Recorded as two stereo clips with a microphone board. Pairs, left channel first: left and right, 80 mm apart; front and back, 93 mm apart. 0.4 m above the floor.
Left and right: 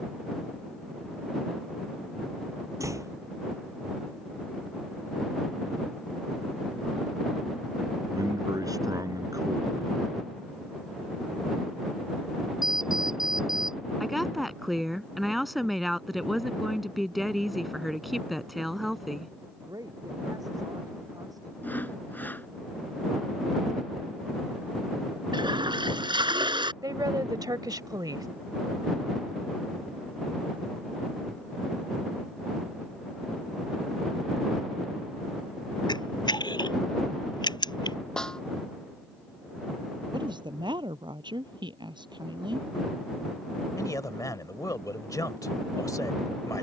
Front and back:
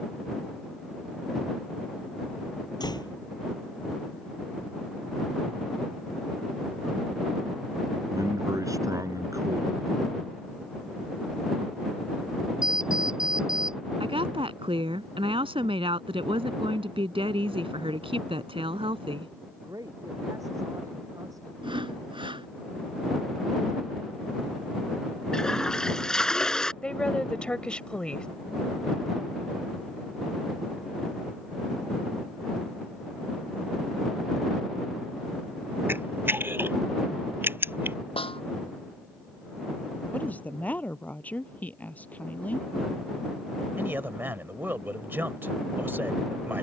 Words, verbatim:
Wind very strong and cold. I got that clear, and I also made out that it wasn't going to be dead easy for her to keep that tail healthy. Great, it passes on constantly. They'd rather the Turkish police. What is the matter, Roger? He asked kindly. Any other man in the world would have jumped or said, my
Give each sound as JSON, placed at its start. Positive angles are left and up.
{"t": 2.8, "sound": "a door slam", "azimuth_deg": -40}
{"t": 8.1, "sound": "a man speaking", "azimuth_deg": -130}
{"t": 12.6, "sound": "an alarm clock", "azimuth_deg": -100}
{"t": 14.0, "sound": "a woman speaking", "azimuth_deg": 180}
{"t": 19.6, "sound": "a man speaking", "azimuth_deg": -130}
{"t": 21.6, "sound": "sawing", "azimuth_deg": 155}
{"t": 25.3, "sound": "a toilet flushing", "azimuth_deg": -85}
{"t": 26.8, "sound": "a woman speaking", "azimuth_deg": -80}
{"t": 35.9, "sound": "a camera shutter", "azimuth_deg": 115}
{"t": 38.2, "sound": "a snare drum", "azimuth_deg": 10}
{"t": 40.1, "sound": "a woman speaking", "azimuth_deg": -75}
{"t": 43.8, "sound": "a man speaking", "azimuth_deg": 115}